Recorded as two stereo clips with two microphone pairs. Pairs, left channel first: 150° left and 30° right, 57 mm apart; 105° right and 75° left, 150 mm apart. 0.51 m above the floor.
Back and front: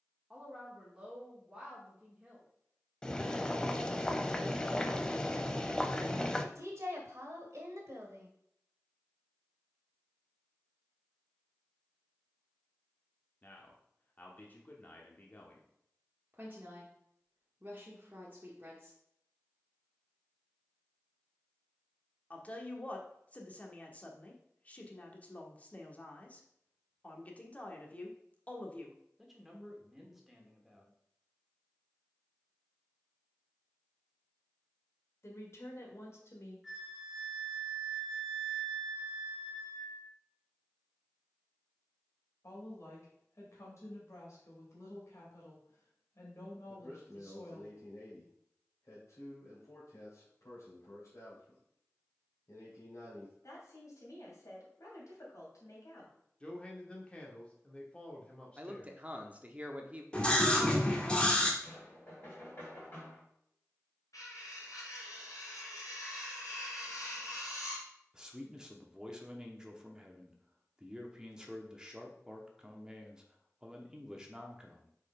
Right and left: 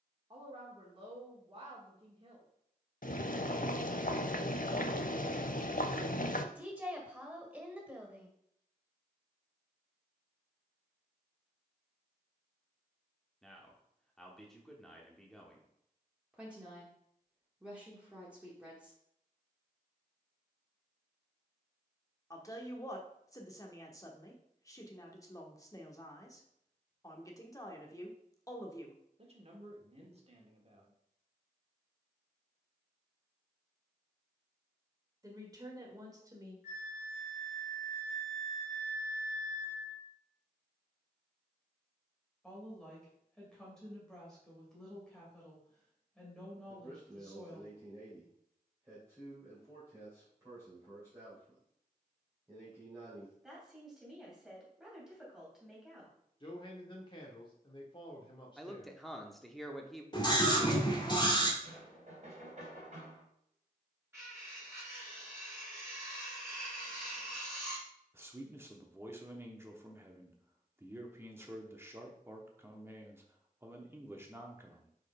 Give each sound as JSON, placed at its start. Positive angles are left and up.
{"t": 0.3, "sound": "a woman speaking", "azimuth_deg": 45, "distance_m": 1.5}
{"t": 3.0, "sound": "boiling", "azimuth_deg": -130, "distance_m": 0.5}
{"t": 6.5, "sound": "a woman speaking", "azimuth_deg": -5, "distance_m": 1.8}
{"t": 13.4, "sound": "a man speaking", "azimuth_deg": 165, "distance_m": 1.0}
{"t": 16.3, "sound": "a woman speaking", "azimuth_deg": 0, "distance_m": 1.4}
{"t": 22.3, "sound": "a woman speaking", "azimuth_deg": -160, "distance_m": 1.1}
{"t": 29.2, "sound": "a man speaking", "azimuth_deg": 60, "distance_m": 1.5}
{"t": 35.2, "sound": "a woman speaking", "azimuth_deg": 135, "distance_m": 1.6}
{"t": 36.6, "sound": "a flute", "azimuth_deg": -110, "distance_m": 1.5}
{"t": 42.4, "sound": "a woman speaking", "azimuth_deg": 170, "distance_m": 2.5}
{"t": 46.7, "sound": "a man speaking", "azimuth_deg": 140, "distance_m": 2.5}
{"t": 53.4, "sound": "a woman speaking", "azimuth_deg": 160, "distance_m": 3.0}
{"t": 56.4, "sound": "a man speaking", "azimuth_deg": -145, "distance_m": 1.0}
{"t": 58.6, "sound": "a man speaking", "azimuth_deg": -15, "distance_m": 0.8}
{"t": 60.1, "sound": "a scream", "azimuth_deg": -145, "distance_m": 1.5}
{"t": 61.6, "sound": "knocking", "azimuth_deg": 105, "distance_m": 3.0}
{"t": 64.1, "sound": "cutlery clinking", "azimuth_deg": 145, "distance_m": 3.5}
{"t": 68.1, "sound": "a man speaking", "azimuth_deg": 30, "distance_m": 1.0}